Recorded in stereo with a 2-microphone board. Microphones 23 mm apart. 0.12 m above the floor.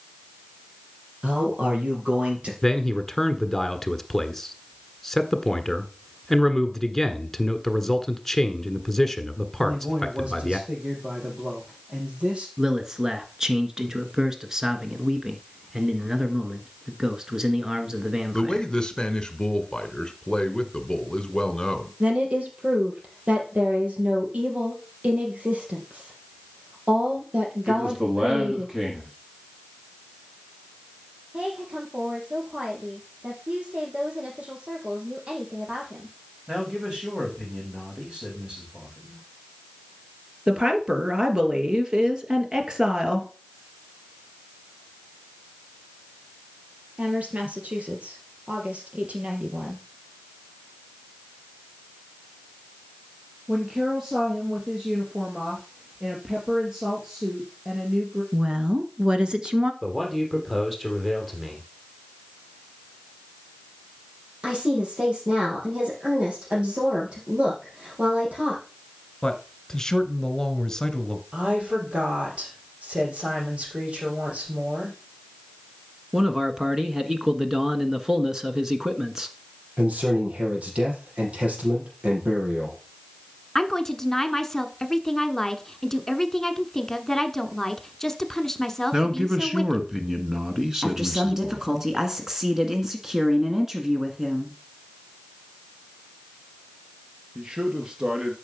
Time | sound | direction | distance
1.2 | a man speaking | 65° right (ahead or behind) | 4 m
2.6 | a man speaking | 10° left (ahead or behind) | 1.4 m
9.6 | a man speaking | 45° right (ahead or behind) | 5 m
12.6 | a man speaking | 20° right (ahead or behind) | 1.4 m
18.3 | a man speaking | 20° left (ahead or behind) | 1.3 m
22.0 | a woman speaking | 65° right (ahead or behind) | 4 m
27.7 | a man speaking | 25° right (ahead or behind) | 5 m
31.3 | a woman speaking | 50° right (ahead or behind) | 5.5 m
36.5 | a man speaking | 35° right (ahead or behind) | 6.5 m
40.5 | a woman speaking | 30° right (ahead or behind) | 2 m
47.0 | a woman speaking | 65° right (ahead or behind) | 3 m
53.5 | a woman speaking | 25° right (ahead or behind) | 2.5 m
58.3 | a woman speaking | 40° right (ahead or behind) | 1.4 m
59.8 | a man speaking | centre (ahead or behind) | 3.5 m
64.4 | a woman speaking | 45° right (ahead or behind) | 5 m
69.2 | a man speaking | 20° left (ahead or behind) | 1.4 m
71.3 | a woman speaking | 60° right (ahead or behind) | 6 m
76.1 | a man speaking | 20° right (ahead or behind) | 1.3 m
79.8 | a man speaking | 65° right (ahead or behind) | 4 m
83.5 | a woman speaking | 15° left (ahead or behind) | 1.1 m
88.9 | a man speaking | 20° right (ahead or behind) | 1.3 m
90.8 | a woman speaking | 20° right (ahead or behind) | 1.6 m
97.3 | a man speaking | 35° right (ahead or behind) | 2 m